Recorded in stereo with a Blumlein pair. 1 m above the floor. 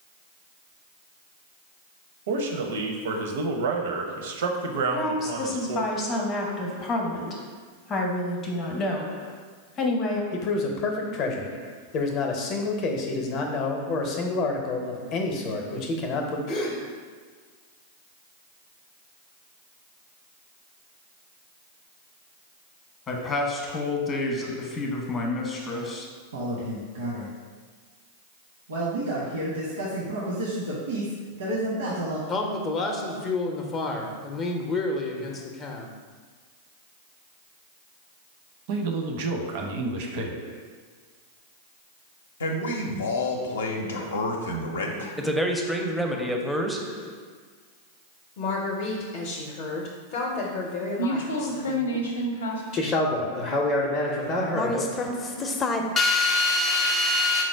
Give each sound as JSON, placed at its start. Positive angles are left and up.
{"t": 2.3, "sound": "a man speaking", "azimuth_deg": -55, "distance_m": 0.6}
{"t": 4.9, "sound": "a woman speaking", "azimuth_deg": 25, "distance_m": 0.8}
{"t": 10.3, "sound": "a man speaking", "azimuth_deg": 40, "distance_m": 0.7}
{"t": 16.5, "sound": "a gasp", "azimuth_deg": 40, "distance_m": 0.7}
{"t": 23.1, "sound": "a man speaking", "azimuth_deg": 25, "distance_m": 0.8}
{"t": 26.3, "sound": "a man speaking", "azimuth_deg": -70, "distance_m": 0.8}
{"t": 32.3, "sound": "a man speaking", "azimuth_deg": 30, "distance_m": 0.5}
{"t": 38.7, "sound": "a man speaking", "azimuth_deg": -50, "distance_m": 0.6}
{"t": 42.4, "sound": "a man speaking", "azimuth_deg": 65, "distance_m": 0.6}
{"t": 45.2, "sound": "a man speaking", "azimuth_deg": 0, "distance_m": 0.5}
{"t": 48.4, "sound": "a woman speaking", "azimuth_deg": 45, "distance_m": 0.6}
{"t": 51.0, "sound": "a woman speaking", "azimuth_deg": 70, "distance_m": 0.7}
{"t": 52.7, "sound": "a man speaking", "azimuth_deg": 25, "distance_m": 0.6}
{"t": 54.5, "sound": "a woman speaking", "azimuth_deg": 25, "distance_m": 0.5}
{"t": 56.0, "sound": "a drill", "azimuth_deg": 20, "distance_m": 0.6}